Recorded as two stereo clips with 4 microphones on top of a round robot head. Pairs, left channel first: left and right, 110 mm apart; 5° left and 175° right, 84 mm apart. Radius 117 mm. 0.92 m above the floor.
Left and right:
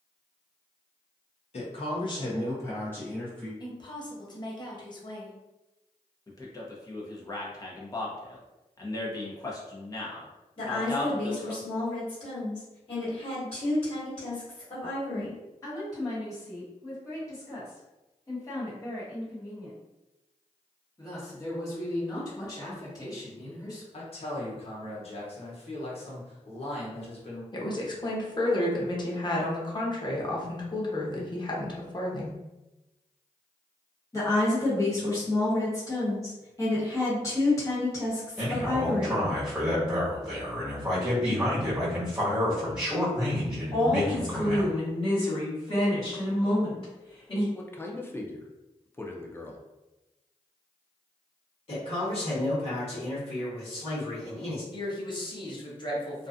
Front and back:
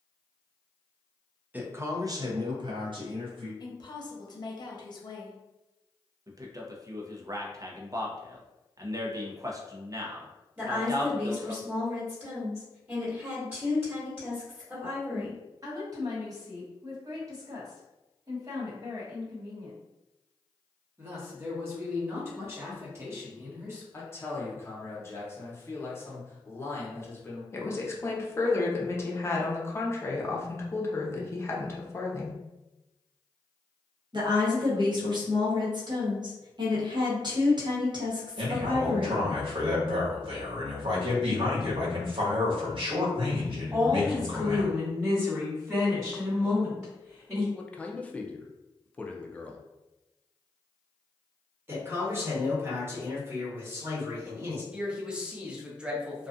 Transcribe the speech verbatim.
If Congress had no power to interfere. We picked up a few of his ragtag and bobtail, and they're being questioned now. The I eyes of the doubt they'll beast were come. small red stones, and it had two tiny tusks of ivory. It was explained further that Mitya had, on the contrary, often told her that he hadn't a farthing. The eyes of the beast were small red stones, and it had two tiny tusks of Anyhow, I'll ivory. try for that barrel there, and if I get behind it, I can fire from short range and All make you his come out. gloom and misery vanished in a moment, and he What kind of figure? Put in the girl. Here he was seized with dreadful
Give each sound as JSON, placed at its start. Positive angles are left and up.
{"t": 1.5, "sound": "a man speaking", "azimuth_deg": 110, "distance_m": 0.7}
{"t": 3.6, "sound": "a woman speaking", "azimuth_deg": 40, "distance_m": 0.9}
{"t": 6.3, "sound": "a man speaking", "azimuth_deg": 140, "distance_m": 0.7}
{"t": 10.6, "sound": "a woman speaking", "azimuth_deg": 120, "distance_m": 1.6}
{"t": 15.6, "sound": "a woman speaking", "azimuth_deg": 145, "distance_m": 1.4}
{"t": 21.0, "sound": "a man speaking", "azimuth_deg": 130, "distance_m": 1.2}
{"t": 23.9, "sound": "a man speaking", "azimuth_deg": 65, "distance_m": 1.0}
{"t": 27.5, "sound": "a woman speaking", "azimuth_deg": 55, "distance_m": 0.8}
{"t": 34.1, "sound": "a woman speaking", "azimuth_deg": 150, "distance_m": 1.1}
{"t": 38.4, "sound": "a man speaking", "azimuth_deg": -175, "distance_m": 1.3}
{"t": 43.7, "sound": "a woman speaking", "azimuth_deg": 105, "distance_m": 1.6}
{"t": 47.5, "sound": "a man speaking", "azimuth_deg": 55, "distance_m": 0.5}
{"t": 51.7, "sound": "a man speaking", "azimuth_deg": 120, "distance_m": 1.4}
{"t": 54.7, "sound": "a man speaking", "azimuth_deg": 110, "distance_m": 1.0}